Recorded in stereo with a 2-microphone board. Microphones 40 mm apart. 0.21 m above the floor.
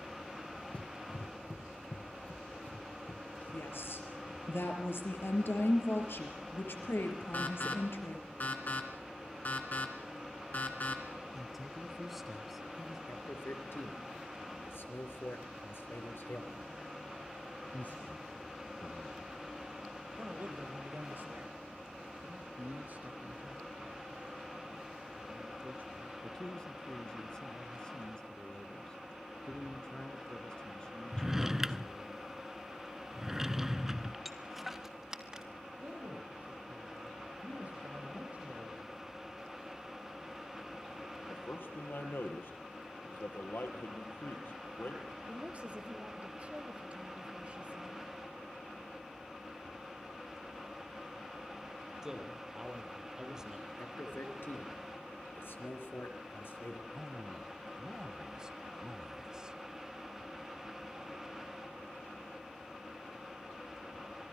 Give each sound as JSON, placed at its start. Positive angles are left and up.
{"t": 0.7, "sound": "running footsteps", "side_deg": 30, "distance_m": 0.5}
{"t": 3.5, "sound": "a woman speaking", "side_deg": 70, "distance_m": 4.5}
{"t": 7.3, "sound": "an alarm", "side_deg": 50, "distance_m": 2.5}
{"t": 11.3, "sound": "a man speaking", "side_deg": -5, "distance_m": 2.0}
{"t": 13.1, "sound": "a man speaking", "side_deg": 70, "distance_m": 4.5}
{"t": 17.7, "sound": "a man speaking", "side_deg": 45, "distance_m": 2.0}
{"t": 20.2, "sound": "a man speaking", "side_deg": -50, "distance_m": 3.5}
{"t": 22.2, "sound": "a man speaking", "side_deg": -45, "distance_m": 3.0}
{"t": 26.2, "sound": "a man speaking", "side_deg": 25, "distance_m": 2.5}
{"t": 31.1, "sound": "a drawer", "side_deg": -10, "distance_m": 0.5}
{"t": 34.2, "sound": "footsteps", "side_deg": 0, "distance_m": 2.5}
{"t": 35.8, "sound": "a man speaking", "side_deg": -40, "distance_m": 7.0}
{"t": 41.3, "sound": "a man speaking", "side_deg": 65, "distance_m": 5.0}
{"t": 45.3, "sound": "a woman speaking", "side_deg": -35, "distance_m": 3.5}
{"t": 52.0, "sound": "a man speaking", "side_deg": -15, "distance_m": 4.5}
{"t": 53.8, "sound": "a man speaking", "side_deg": 70, "distance_m": 4.5}
{"t": 56.9, "sound": "a man speaking", "side_deg": -20, "distance_m": 1.2}